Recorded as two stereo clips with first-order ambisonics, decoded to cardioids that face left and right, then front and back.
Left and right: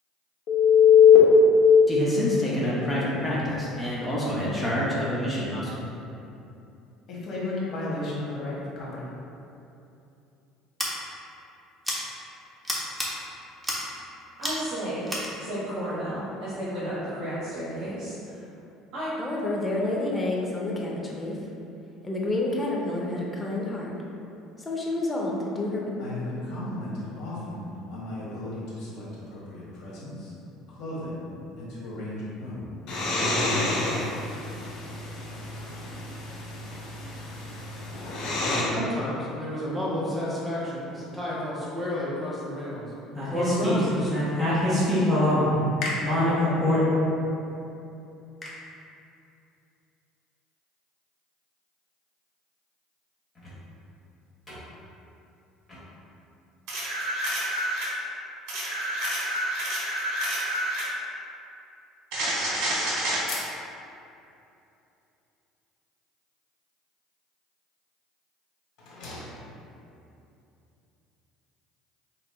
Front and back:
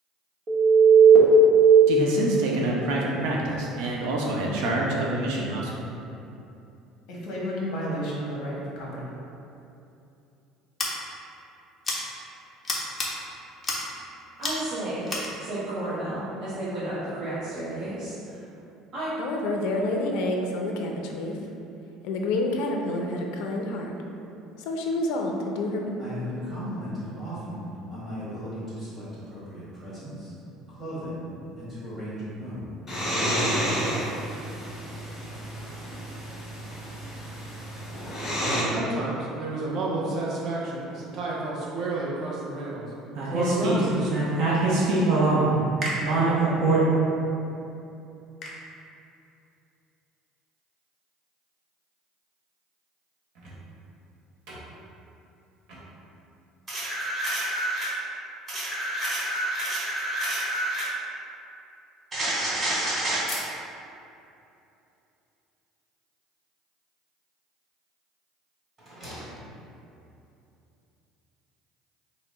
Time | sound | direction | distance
0.5 | an alarm | 115° left | 0.9 m
1.9 | a man speaking | 175° left | 0.8 m
7.1 | a man speaking | 35° left | 1.1 m
10.8 | scissors | straight ahead | 0.6 m
14.4 | a woman speaking | 125° right | 1.7 m
19.2 | a woman speaking | 10° left | 0.5 m
26.0 | a man speaking | 100° left | 1.6 m
32.9 | snoring | 75° left | 1.6 m
38.7 | a man speaking | 165° right | 0.6 m
43.1 | a man speaking | straight behind | 0.8 m
45.8 | a finger snap | 110° left | 0.7 m
48.4 | a finger snap | 15° left | 0.7 m
53.4 | a cupboard door | 165° left | 1.2 m
56.7 | a camera shutter | 110° right | 1.4 m
63.3 | a camera shutter | 55° left | 1.0 m
68.8 | a rattle | 105° left | 1.4 m